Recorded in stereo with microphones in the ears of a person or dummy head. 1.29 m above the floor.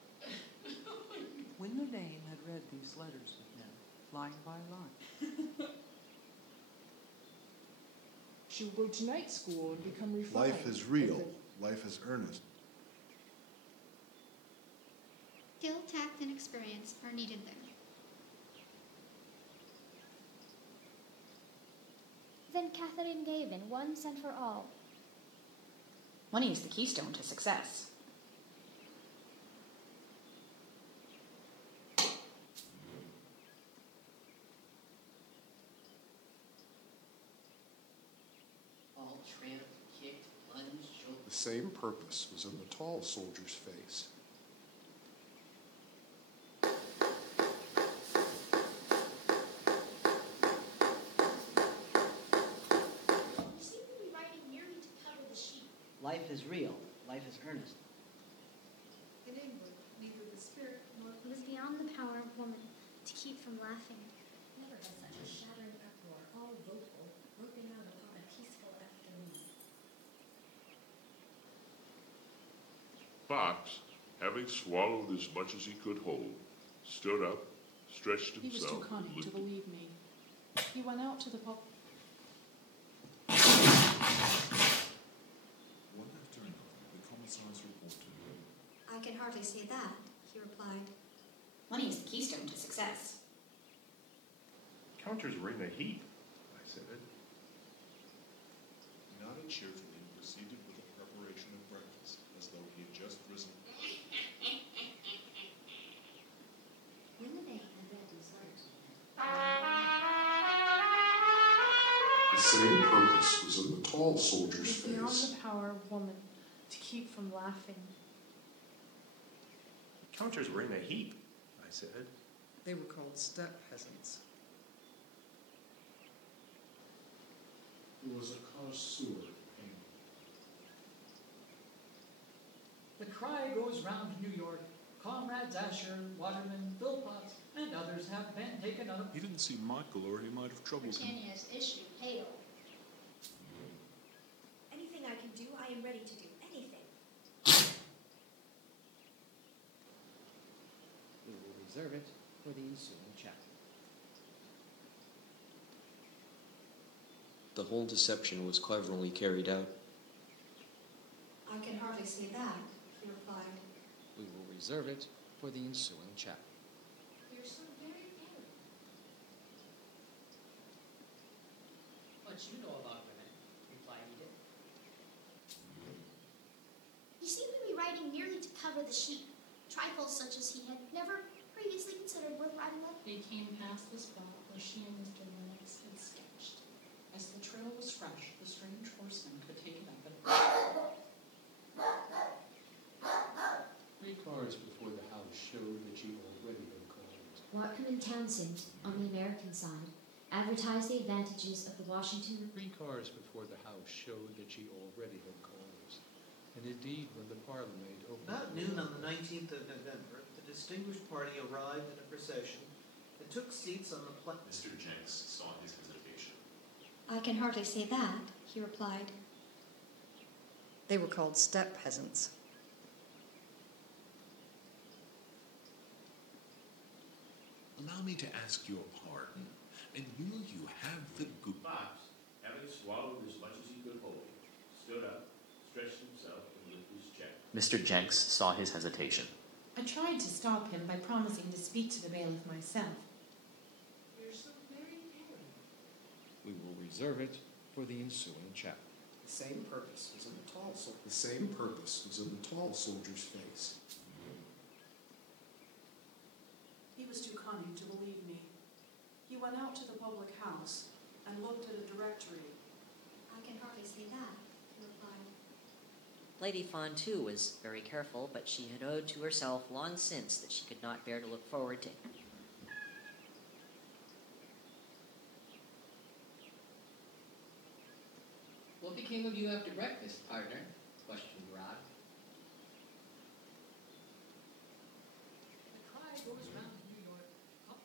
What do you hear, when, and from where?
0.2 s a giggle: 5° left (ahead or behind), 4.5 m
1.6 s a woman speaking: 15° left (ahead or behind), 0.9 m
5.0 s laughter: 30° left (ahead or behind), 3.5 m
8.5 s a woman speaking: 45° right (ahead or behind), 0.6 m
10.3 s a man speaking: 75° right (ahead or behind), 0.8 m
15.6 s a woman speaking: 40° left (ahead or behind), 1.0 m
22.5 s a woman speaking: 20° right (ahead or behind), 0.7 m
26.3 s a woman speaking: 20° right (ahead or behind), 0.7 m
32.0 s a clap: 70° right (ahead or behind), 3 m
39.0 s a man speaking: 35° right (ahead or behind), 5 m
41.3 s a man speaking: 5° right (ahead or behind), 0.6 m
46.6 s dripping: 60° right (ahead or behind), 1.5 m
53.5 s a woman speaking: 40° right (ahead or behind), 5.5 m
56.0 s a man speaking: centre (ahead or behind), 1.3 m
59.2 s a woman speaking: 80° right, 3 m
61.2 s a woman speaking: 50° left (ahead or behind), 1.2 m
64.6 s a woman speaking: 55° right (ahead or behind), 2.5 m
69.3 s keys jangling: 15° left (ahead or behind), 2.5 m
73.3 s a man speaking: 5° left (ahead or behind), 0.8 m
78.4 s a woman speaking: 25° right (ahead or behind), 1.0 m
80.5 s tearing paper: 15° left (ahead or behind), 1.3 m
85.9 s a man speaking: 60° left (ahead or behind), 1.3 m
88.9 s a woman speaking: 70° left (ahead or behind), 1.5 m
91.7 s a woman speaking: 30° left (ahead or behind), 2.5 m
94.9 s a man speaking: 10° left (ahead or behind), 1.5 m
99.1 s a man speaking: 40° left (ahead or behind), 1.4 m
103.6 s laughter: 70° right (ahead or behind), 5 m
107.2 s a woman speaking: 40° right (ahead or behind), 1.6 m
109.2 s a trumpet: 50° right (ahead or behind), 5 m
112.3 s a man speaking: 20° left (ahead or behind), 2.5 m
114.6 s a woman speaking: centre (ahead or behind), 1.7 m
120.0 s a man speaking: 85° right, 1.1 m
122.7 s a woman speaking: 55° left (ahead or behind), 0.9 m
128.0 s a man speaking: 30° right (ahead or behind), 2.5 m
133.0 s a man speaking: 10° right (ahead or behind), 2.5 m
139.1 s a man speaking: 55° right (ahead or behind), 0.6 m
140.8 s a woman speaking: 25° right (ahead or behind), 3 m
144.7 s a woman speaking: 40° right (ahead or behind), 2 m
147.4 s tearing paper: 30° left (ahead or behind), 1.1 m
151.2 s a man speaking: 40° right (ahead or behind), 0.6 m
157.6 s a man speaking: 25° left (ahead or behind), 0.7 m
161.5 s a woman speaking: 60° right (ahead or behind), 5 m
164.2 s a man speaking: 25° right (ahead or behind), 0.6 m
167.3 s a woman speaking: 25° right (ahead or behind), 4.5 m
172.2 s a man speaking: 30° right (ahead or behind), 2.5 m
177.2 s a woman speaking: 80° right, 2 m
183.0 s a woman speaking: 50° right (ahead or behind), 5 m
187.1 s a woman speaking: 20° right (ahead or behind), 3 m
190.2 s a dog barking: 75° right (ahead or behind), 4 m
194.0 s a man speaking: 25° right (ahead or behind), 1.8 m
197.5 s a woman speaking: 65° right (ahead or behind), 1.1 m
202.6 s a man speaking: 5° left (ahead or behind), 1.0 m
208.2 s a man speaking: 10° right (ahead or behind), 2.5 m
214.4 s a man speaking: 70° right (ahead or behind), 4.5 m
217.1 s a woman speaking: 30° left (ahead or behind), 1.5 m
220.9 s a woman speaking: 50° right (ahead or behind), 0.6 m
227.8 s a man speaking: 45° left (ahead or behind), 0.8 m
231.6 s a man speaking: 40° right (ahead or behind), 2.5 m
237.5 s a man speaking: 15° right (ahead or behind), 0.7 m
239.8 s a woman speaking: 55° right (ahead or behind), 1.7 m
244.1 s a woman speaking: 20° right (ahead or behind), 4 m
246.4 s a man speaking: 40° left (ahead or behind), 0.7 m
249.2 s a man speaking: 40° right (ahead or behind), 1.3 m
251.1 s a man speaking: 60° left (ahead or behind), 0.9 m
257.0 s a woman speaking: 75° right (ahead or behind), 2.5 m
263.3 s a woman speaking: 70° right (ahead or behind), 4 m
266.4 s a man speaking: 5° left (ahead or behind), 0.6 m
272.0 s a cat meowing: 5° right (ahead or behind), 0.9 m
278.8 s a man speaking: 20° left (ahead or behind), 2.5 m
285.7 s a man speaking: 80° right, 2.5 m